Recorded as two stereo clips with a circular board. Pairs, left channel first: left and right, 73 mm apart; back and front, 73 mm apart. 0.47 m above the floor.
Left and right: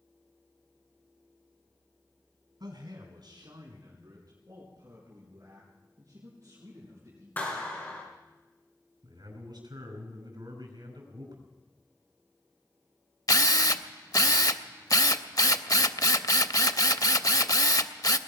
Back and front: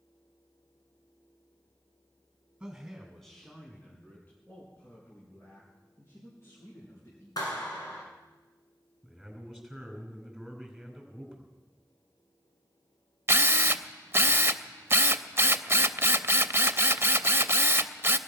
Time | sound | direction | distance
2.6 | a man speaking | 80° right | 3 m
7.4 | a clap | 155° left | 5.5 m
9.0 | a man speaking | 90° right | 5.5 m
13.3 | a drill | 55° left | 0.6 m